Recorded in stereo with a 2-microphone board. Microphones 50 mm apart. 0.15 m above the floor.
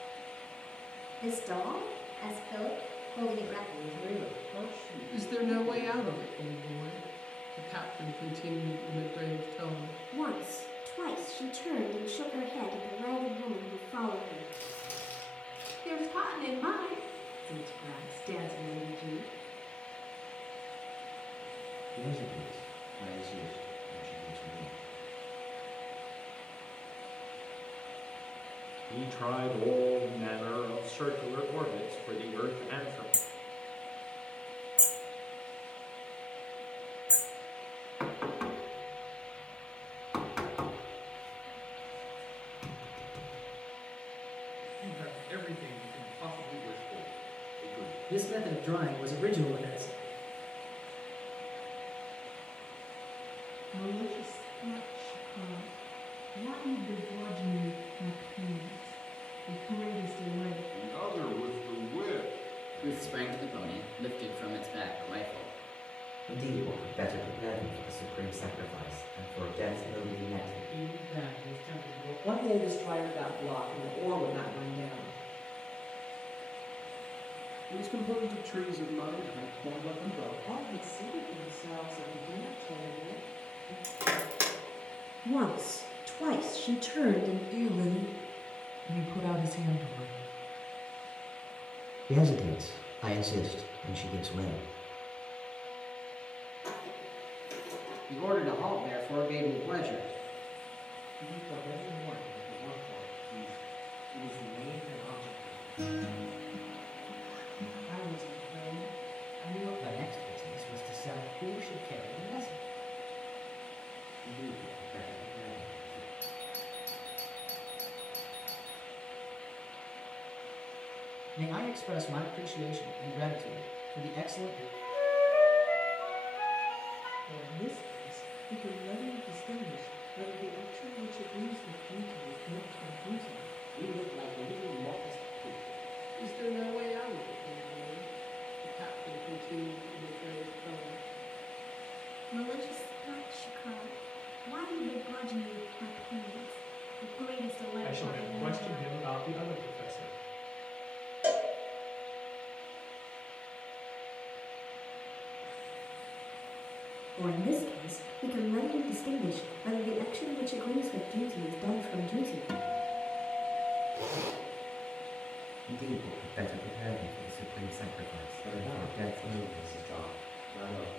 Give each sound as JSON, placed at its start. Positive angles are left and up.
{"t": 1.2, "sound": "a woman speaking", "side_deg": 5, "distance_m": 1.9}
{"t": 3.7, "sound": "a man speaking", "side_deg": 0, "distance_m": 2.5}
{"t": 5.1, "sound": "a woman speaking", "side_deg": -5, "distance_m": 1.5}
{"t": 10.1, "sound": "a woman speaking", "side_deg": 30, "distance_m": 1.7}
{"t": 14.5, "sound": "crumpling", "side_deg": 40, "distance_m": 1.7}
{"t": 15.8, "sound": "a woman speaking", "side_deg": -30, "distance_m": 1.7}
{"t": 22.0, "sound": "a man speaking", "side_deg": 5, "distance_m": 1.3}
{"t": 28.9, "sound": "a man speaking", "side_deg": 20, "distance_m": 1.1}
{"t": 33.1, "sound": "hammering", "side_deg": -20, "distance_m": 0.9}
{"t": 38.0, "sound": "knocking", "side_deg": -5, "distance_m": 0.9}
{"t": 44.8, "sound": "a man speaking", "side_deg": -35, "distance_m": 1.8}
{"t": 48.1, "sound": "a man speaking", "side_deg": -30, "distance_m": 1.3}
{"t": 53.7, "sound": "a woman speaking", "side_deg": 25, "distance_m": 1.5}
{"t": 60.7, "sound": "a man speaking", "side_deg": 30, "distance_m": 1.4}
{"t": 62.8, "sound": "a man speaking", "side_deg": -10, "distance_m": 2.0}
{"t": 66.3, "sound": "a man speaking", "side_deg": 60, "distance_m": 4.0}
{"t": 70.7, "sound": "a man speaking", "side_deg": 40, "distance_m": 2.5}
{"t": 72.2, "sound": "a woman speaking", "side_deg": 30, "distance_m": 3.0}
{"t": 77.7, "sound": "a man speaking", "side_deg": -10, "distance_m": 2.5}
{"t": 80.5, "sound": "a woman speaking", "side_deg": 45, "distance_m": 4.0}
{"t": 83.8, "sound": "crushing", "side_deg": -50, "distance_m": 2.0}
{"t": 85.2, "sound": "a woman speaking", "side_deg": 15, "distance_m": 1.9}
{"t": 87.5, "sound": "a woman speaking", "side_deg": -20, "distance_m": 1.2}
{"t": 92.1, "sound": "a man speaking", "side_deg": -20, "distance_m": 1.0}
{"t": 96.6, "sound": "a squeak", "side_deg": 65, "distance_m": 1.8}
{"t": 98.1, "sound": "a man speaking", "side_deg": 20, "distance_m": 1.4}
{"t": 101.2, "sound": "a man speaking", "side_deg": 25, "distance_m": 2.5}
{"t": 105.8, "sound": "a guitar", "side_deg": -65, "distance_m": 3.5}
{"t": 107.9, "sound": "a woman speaking", "side_deg": 10, "distance_m": 2.5}
{"t": 109.8, "sound": "a man speaking", "side_deg": -20, "distance_m": 1.1}
{"t": 114.2, "sound": "a man speaking", "side_deg": 50, "distance_m": 2.5}
{"t": 116.2, "sound": "a doorbell", "side_deg": 45, "distance_m": 3.5}
{"t": 121.4, "sound": "a man speaking", "side_deg": -15, "distance_m": 1.2}
{"t": 124.7, "sound": "a flute", "side_deg": 60, "distance_m": 2.0}
{"t": 127.3, "sound": "a woman speaking", "side_deg": 15, "distance_m": 2.0}
{"t": 133.8, "sound": "a man speaking", "side_deg": 5, "distance_m": 3.0}
{"t": 136.2, "sound": "a woman speaking", "side_deg": -20, "distance_m": 3.0}
{"t": 142.3, "sound": "a woman speaking", "side_deg": 20, "distance_m": 1.5}
{"t": 147.8, "sound": "a man speaking", "side_deg": 55, "distance_m": 2.0}
{"t": 151.2, "sound": "a cowbell", "side_deg": -35, "distance_m": 1.5}
{"t": 157.2, "sound": "a woman speaking", "side_deg": 40, "distance_m": 2.0}
{"t": 162.5, "sound": "a guitar", "side_deg": 10, "distance_m": 1.0}
{"t": 163.9, "sound": "a zipper", "side_deg": -60, "distance_m": 1.3}
{"t": 165.7, "sound": "a man speaking", "side_deg": -45, "distance_m": 2.5}
{"t": 168.4, "sound": "a man speaking", "side_deg": 45, "distance_m": 3.0}